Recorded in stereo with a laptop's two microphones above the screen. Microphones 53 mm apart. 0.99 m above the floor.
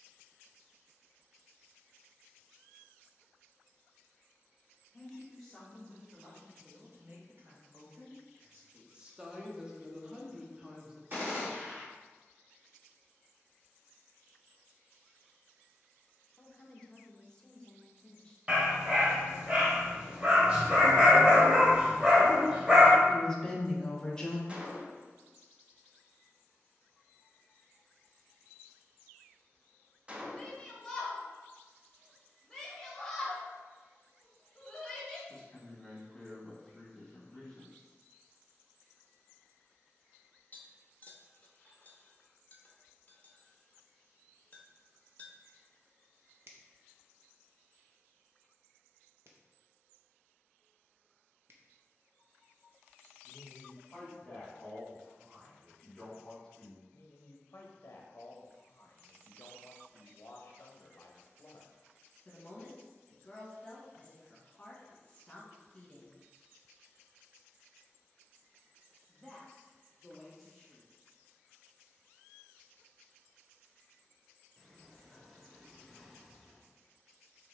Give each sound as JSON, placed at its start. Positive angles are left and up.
{"t": 4.9, "sound": "a woman speaking", "side_deg": 10, "distance_m": 1.0}
{"t": 8.9, "sound": "a woman speaking", "side_deg": -15, "distance_m": 0.7}
{"t": 11.1, "sound": "a gunshot", "side_deg": -45, "distance_m": 1.4}
{"t": 16.4, "sound": "a woman speaking", "side_deg": 20, "distance_m": 0.8}
{"t": 18.5, "sound": "a dog barking", "side_deg": -20, "distance_m": 1.2}
{"t": 23.1, "sound": "a woman speaking", "side_deg": 15, "distance_m": 1.0}
{"t": 24.5, "sound": "a gunshot", "side_deg": -20, "distance_m": 0.7}
{"t": 30.4, "sound": "a shout", "side_deg": 5, "distance_m": 1.2}
{"t": 35.3, "sound": "a man speaking", "side_deg": 15, "distance_m": 1.2}
{"t": 40.5, "sound": "tapping", "side_deg": 30, "distance_m": 0.7}
{"t": 46.5, "sound": "a finger snap", "side_deg": -55, "distance_m": 0.5}
{"t": 53.2, "sound": "a man speaking", "side_deg": 10, "distance_m": 1.6}
{"t": 56.9, "sound": "a man speaking", "side_deg": 50, "distance_m": 0.6}
{"t": 62.2, "sound": "a woman speaking", "side_deg": 25, "distance_m": 1.1}
{"t": 69.1, "sound": "a man speaking", "side_deg": 0, "distance_m": 0.8}
{"t": 74.6, "sound": "a sliding door", "side_deg": 0, "distance_m": 0.5}